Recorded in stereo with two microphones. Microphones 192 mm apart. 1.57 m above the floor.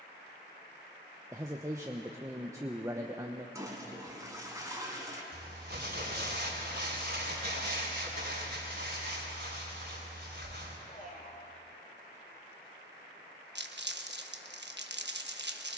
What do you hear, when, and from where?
1.3 s a man speaking: 15° right (ahead or behind), 1.0 m
3.5 s a toilet flushing: 15° right (ahead or behind), 3.5 m
5.3 s crumpling: 55° right (ahead or behind), 5 m
10.9 s a man speaking: 40° left (ahead or behind), 3 m
13.6 s crumpling: 65° right (ahead or behind), 1.2 m